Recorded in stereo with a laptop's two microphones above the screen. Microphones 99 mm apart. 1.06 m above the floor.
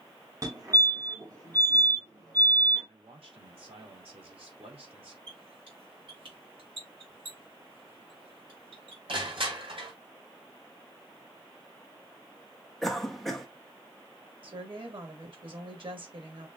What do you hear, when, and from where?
0.4 s a fire alarm: 40° right (ahead or behind), 1.7 m
2.9 s a man speaking: 70° right (ahead or behind), 2 m
5.3 s a squeak: 65° right (ahead or behind), 4 m
9.1 s crushing: 65° right (ahead or behind), 1.7 m
12.8 s a cough: 5° left (ahead or behind), 1.0 m
14.4 s a woman speaking: 55° right (ahead or behind), 2 m